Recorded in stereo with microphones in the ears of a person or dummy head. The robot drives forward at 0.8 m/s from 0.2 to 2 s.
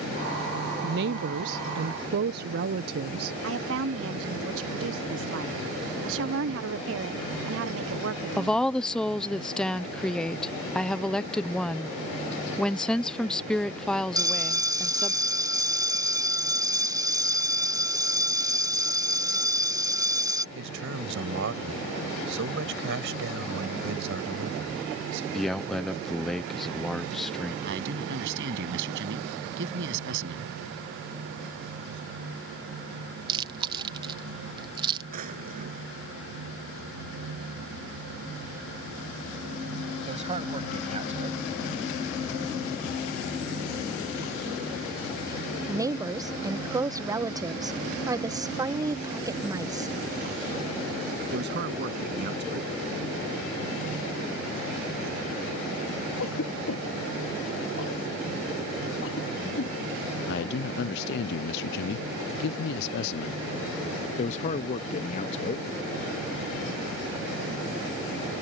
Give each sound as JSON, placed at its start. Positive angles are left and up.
{"t": 0.8, "sound": "a woman speaking", "side_deg": -55}
{"t": 3.4, "sound": "a woman speaking", "side_deg": -75}
{"t": 8.4, "sound": "a woman speaking", "side_deg": 5}
{"t": 14.2, "sound": "a bell", "side_deg": -25}
{"t": 20.6, "sound": "a man speaking", "side_deg": -75}
{"t": 25.3, "sound": "a man speaking", "side_deg": 0}
{"t": 27.6, "sound": "a man speaking", "side_deg": -65}
{"t": 33.3, "sound": "chewing", "side_deg": -25}
{"t": 35.1, "sound": "a drawer", "side_deg": -50}
{"t": 40.1, "sound": "a man speaking", "side_deg": -40}
{"t": 45.7, "sound": "a woman speaking", "side_deg": -20}
{"t": 51.3, "sound": "a man speaking", "side_deg": -60}
{"t": 56.2, "sound": "a cough", "side_deg": 80}
{"t": 60.3, "sound": "a man speaking", "side_deg": 60}
{"t": 64.2, "sound": "a man speaking", "side_deg": 40}